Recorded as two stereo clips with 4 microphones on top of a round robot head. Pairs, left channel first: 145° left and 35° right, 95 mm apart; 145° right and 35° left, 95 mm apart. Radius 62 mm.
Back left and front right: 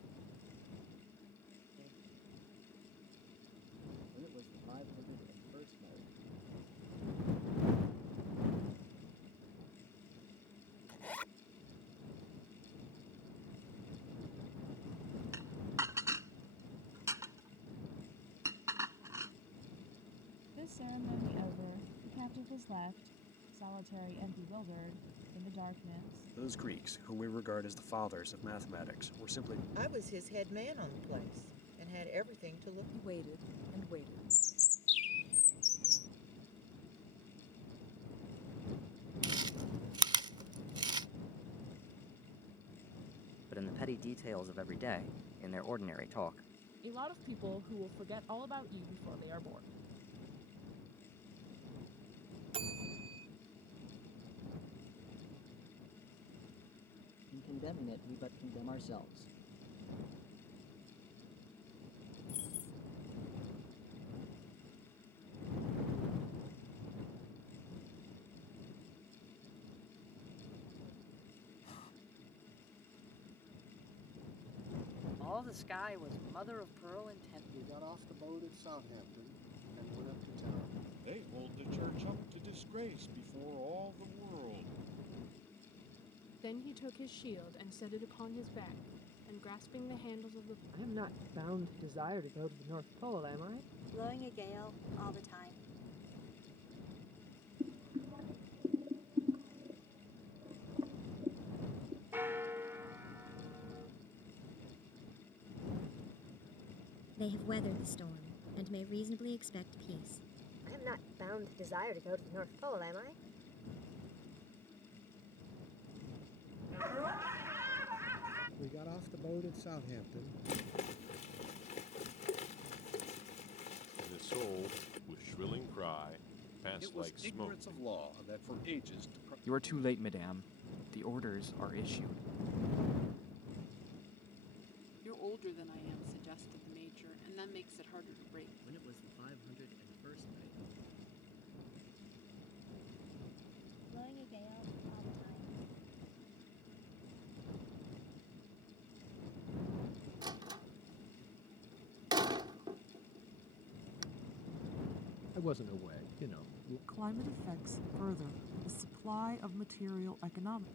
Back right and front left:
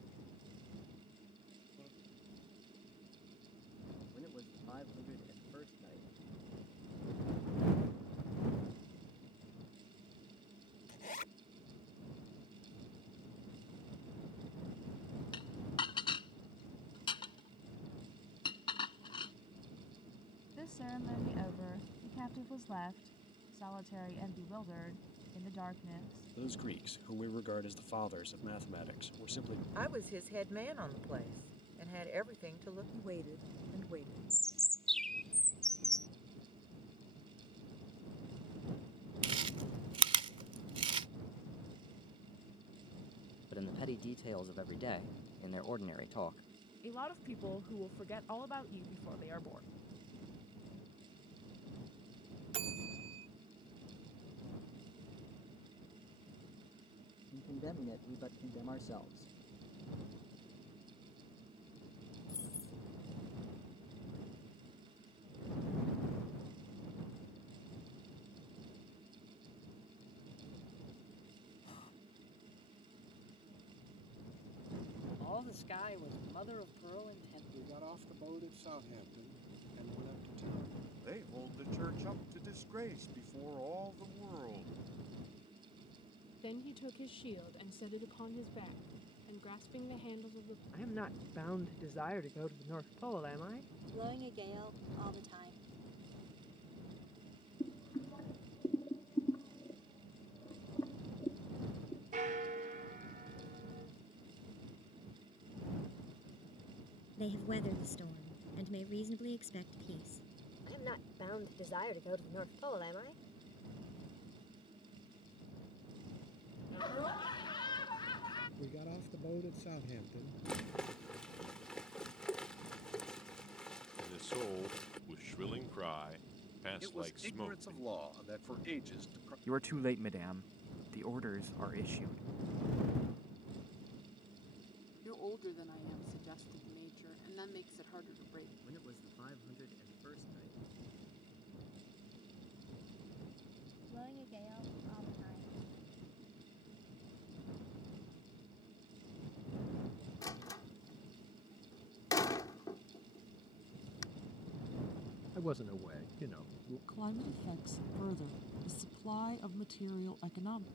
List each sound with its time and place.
1.8 s a bicycle bell: 60° right
4.1 s a man speaking: 65° right
10.9 s a zipper: 140° right
15.3 s dishes clattering: 100° right
20.6 s a woman speaking: 65° right
26.4 s a man speaking: 160° right
29.8 s a woman speaking: 40° right
32.9 s a woman speaking: 95° left
34.3 s a bird: 130° left
39.2 s chewing: 5° left
43.5 s a man speaking: 155° right
46.8 s a woman speaking: 80° right
52.5 s a bell: straight ahead
57.3 s a man speaking: 160° left
62.3 s keys jangling: 155° left
71.6 s breathing: straight behind
75.2 s a man speaking: 125° right
77.5 s a man speaking: 10° left
81.0 s a man speaking: 25° right
86.4 s a woman speaking: 175° right
90.7 s a woman speaking: 70° right
93.9 s a woman speaking: 80° left
97.6 s boiling: 85° right
102.1 s a bell: 35° left
107.2 s a woman speaking: 170° right
110.7 s a woman speaking: 95° right
116.7 s laughter: 100° right
118.6 s a man speaking: 155° right
120.5 s a rattle: 130° left
124.0 s a man speaking: 130° left
126.8 s a man speaking: 130° left
129.5 s a man speaking: 100° left
135.0 s a woman speaking: 165° left
138.6 s a man speaking: 150° left
143.9 s a woman speaking: 115° left
150.2 s a door slam: 85° right
155.3 s a man speaking: 130° left
156.9 s a woman speaking: 105° right